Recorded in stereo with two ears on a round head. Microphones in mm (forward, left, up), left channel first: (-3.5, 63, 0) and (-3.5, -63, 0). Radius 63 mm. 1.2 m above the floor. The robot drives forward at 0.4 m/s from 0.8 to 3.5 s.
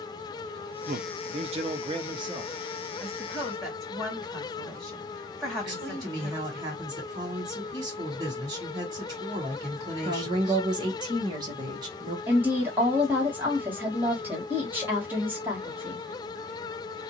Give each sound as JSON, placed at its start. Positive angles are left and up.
{"t": 0.9, "sound": "a man speaking", "side_deg": -55, "distance_m": 0.6}
{"t": 3.0, "sound": "a woman speaking", "side_deg": 5, "distance_m": 1.5}
{"t": 5.6, "sound": "a woman speaking", "side_deg": -30, "distance_m": 2.0}
{"t": 10.1, "sound": "a woman speaking", "side_deg": -30, "distance_m": 1.3}
{"t": 12.3, "sound": "a woman speaking", "side_deg": -15, "distance_m": 1.9}